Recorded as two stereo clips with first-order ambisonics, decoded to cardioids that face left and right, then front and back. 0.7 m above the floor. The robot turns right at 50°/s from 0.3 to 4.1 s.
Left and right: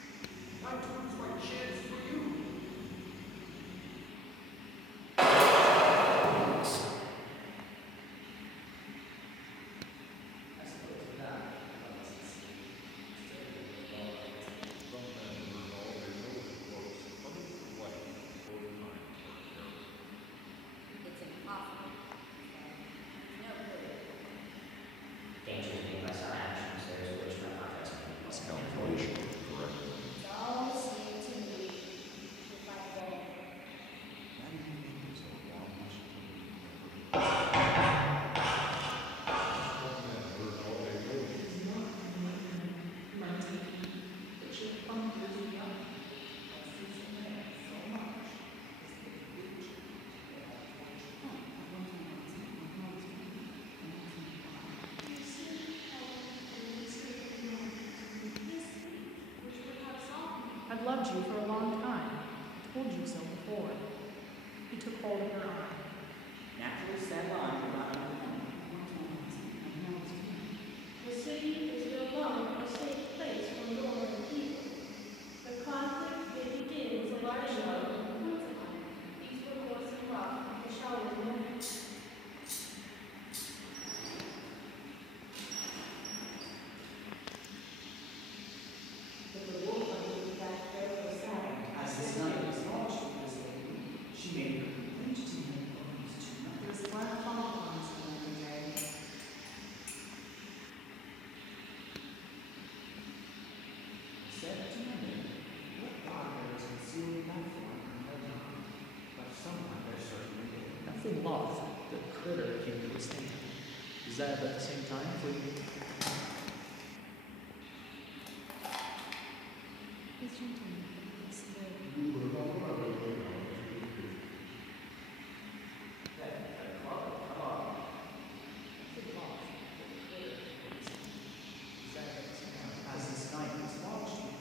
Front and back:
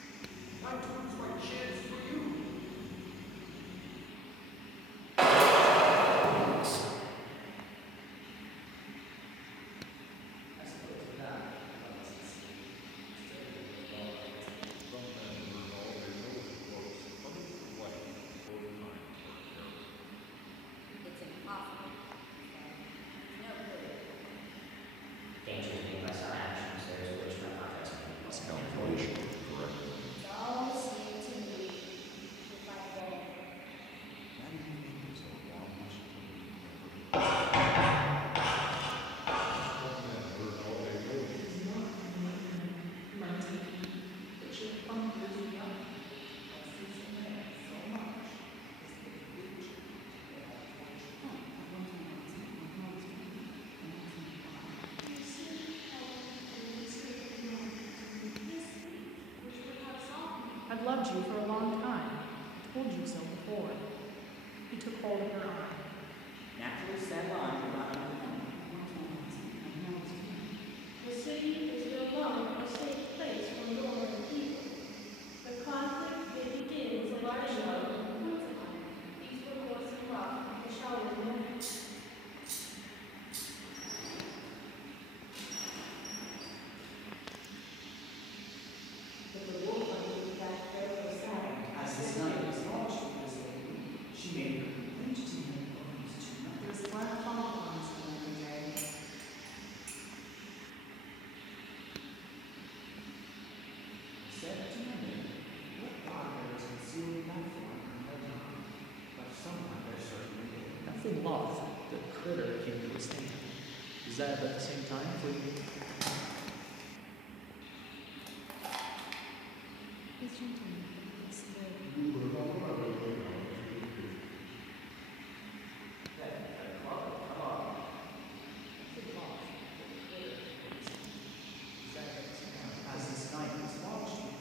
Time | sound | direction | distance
0.6 | a man speaking | straight ahead | 2.0 m
5.2 | a drill | 155° right | 0.7 m
10.6 | a man speaking | 130° right | 2 m
14.9 | a man speaking | 20° left | 0.7 m
21.0 | a woman speaking | 55° right | 1.0 m
25.4 | a man speaking | 155° right | 2.5 m
28.3 | a man speaking | 155° left | 0.8 m
30.2 | a woman speaking | 80° left | 1.4 m
34.4 | a man speaking | 60° right | 0.7 m
37.1 | writing | 15° right | 2.5 m
39.8 | a man speaking | 30° left | 1.3 m
41.3 | a woman speaking | 95° right | 1.6 m
45.1 | a woman speaking | 70° right | 1.5 m
51.2 | a woman speaking | 140° right | 1.1 m
55.0 | a woman speaking | straight ahead | 1.9 m
58.4 | a woman speaking | 90° left | 1.4 m
60.7 | a woman speaking | 150° right | 0.6 m
66.6 | a man speaking | 70° right | 0.9 m
68.2 | a woman speaking | 75° left | 1.7 m
71.0 | a woman speaking | 15° left | 1.3 m
76.9 | a woman speaking | 50° left | 2.5 m
81.6 | a dropped coin | 160° left | 2.0 m
83.6 | dishes clattering | 90° right | 1.3 m
89.3 | a woman speaking | straight ahead | 1.7 m
91.4 | a woman speaking | 65° right | 1.7 m
96.6 | a woman speaking | 160° right | 1.0 m
98.8 | cutlery clinking | 125° left | 0.9 m
104.2 | a man speaking | 115° left | 0.7 m
110.8 | a man speaking | straight behind | 0.6 m
115.6 | a bell | 150° left | 0.7 m
120.2 | a woman speaking | 20° right | 0.7 m
121.8 | a man speaking | 15° left | 1.3 m
126.2 | a man speaking | 175° right | 1.7 m
128.7 | a man speaking | 75° left | 0.9 m
132.5 | a woman speaking | 170° left | 1.1 m